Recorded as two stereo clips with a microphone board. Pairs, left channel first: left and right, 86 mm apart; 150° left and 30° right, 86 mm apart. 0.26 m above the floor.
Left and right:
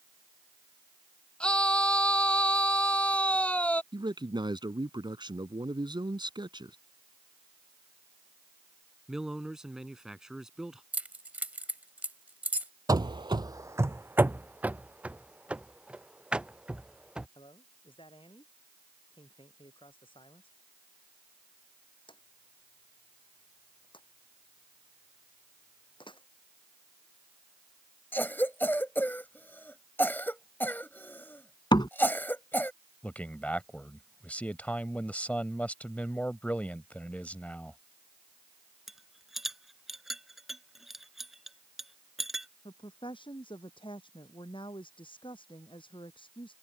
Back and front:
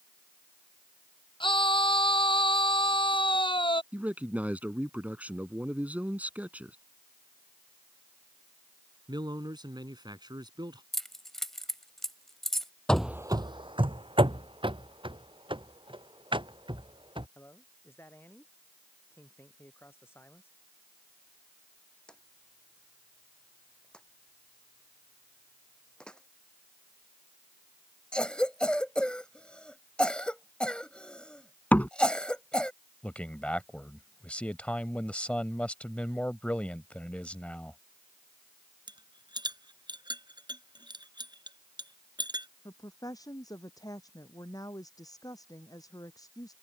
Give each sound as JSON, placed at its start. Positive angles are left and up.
{"t": 1.4, "sound": "a scream", "azimuth_deg": 170}
{"t": 3.9, "sound": "a man speaking", "azimuth_deg": -100}
{"t": 9.1, "sound": "a man speaking", "azimuth_deg": -5}
{"t": 10.9, "sound": "keys jangling", "azimuth_deg": -130}
{"t": 12.9, "sound": "running footsteps", "azimuth_deg": -130}
{"t": 17.4, "sound": "a man speaking", "azimuth_deg": 90}
{"t": 22.1, "sound": "a drawer", "azimuth_deg": 70}
{"t": 28.1, "sound": "a cough", "azimuth_deg": 90}
{"t": 31.7, "sound": "a door slam", "azimuth_deg": 80}
{"t": 33.0, "sound": "a man speaking", "azimuth_deg": 110}
{"t": 38.9, "sound": "a rattle", "azimuth_deg": 0}
{"t": 42.6, "sound": "a woman speaking", "azimuth_deg": 105}